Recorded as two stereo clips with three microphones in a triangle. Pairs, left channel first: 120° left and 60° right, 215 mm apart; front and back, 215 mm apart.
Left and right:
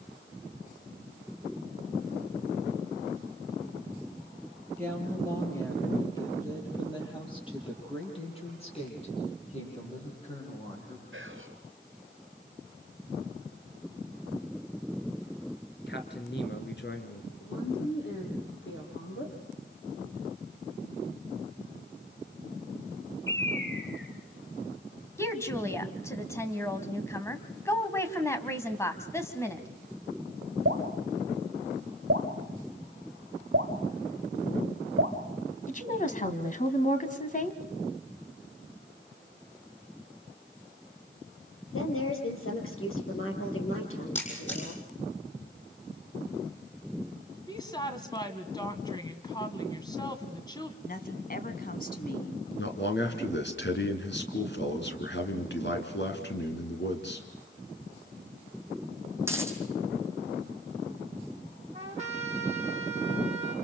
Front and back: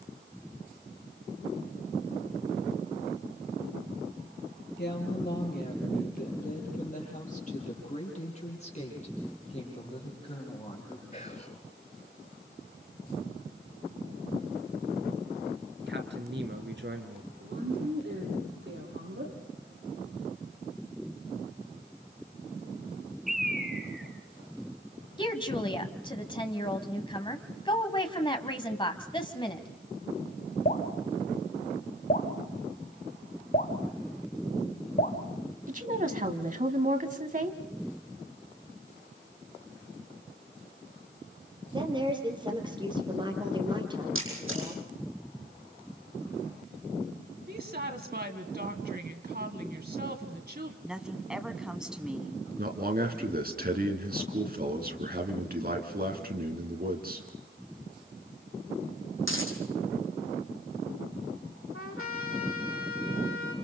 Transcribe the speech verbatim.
Down the long avenue that led from the house to the great entrance gate came the little colonel on her bicycle. Captain Nemo rejoined me. One is Theophilus. Here, Julia, to the ten-year-old newcomer. Go away from that raisin box this minute. Did you notice how little the Morgesons ate? Then there's been some excuse for my holding my tongue, Isabel. Be satisfied with doctoring and coddling yourself and the children. Nothing ever comes to me. Not long after this, Teddy and his schoolfellows were having a delightful afternoon in the woods.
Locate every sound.
4.8 s a woman speaking: 40° left, 6.5 m; by 11.0 s 65° left, 10.5 m
11.1 s whispering: 45° right, 2.5 m
15.9 s a man speaking: 150° left, 3 m
17.4 s a woman speaking: 150° left, 7 m
23.3 s a bird: 90° left, 3.5 m
25.2 s a woman speaking: 50° left, 1.6 m
30.6 s dripping: 40° right, 2.5 m
35.7 s a woman speaking: 150° left, 2.0 m
41.7 s a woman speaking: 110° left, 5 m
44.1 s a camera shutter: straight behind, 7 m
47.5 s a woman speaking: 175° right, 2 m
50.8 s a woman speaking: 95° left, 1.7 m
52.6 s a man speaking: 140° left, 3 m
59.2 s a dropped coin: 15° left, 3 m
61.7 s a trumpet: straight ahead, 5 m